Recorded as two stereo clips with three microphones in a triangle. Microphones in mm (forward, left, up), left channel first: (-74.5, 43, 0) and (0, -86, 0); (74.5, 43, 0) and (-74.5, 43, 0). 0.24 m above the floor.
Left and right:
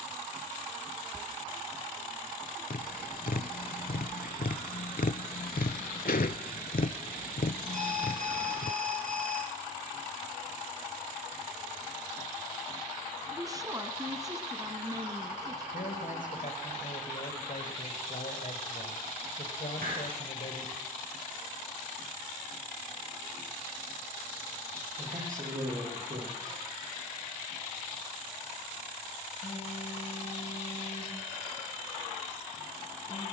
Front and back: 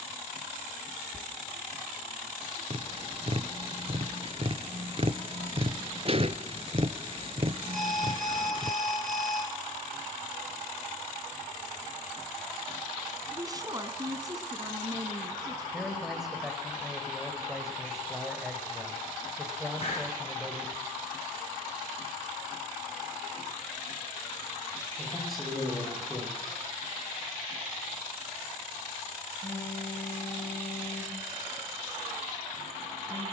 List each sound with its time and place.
1.1 s whispering: 95° right, 1.4 m
2.7 s tapping: 130° left, 0.6 m
7.7 s an alarm: 90° right, 4 m
13.3 s a woman speaking: 120° right, 1.7 m
15.7 s a man speaking: 95° left, 4 m
19.8 s a hiss: 50° right, 10 m
25.0 s a man speaking: 90° right, 8.5 m
29.4 s a phone buzzing: 75° left, 3.5 m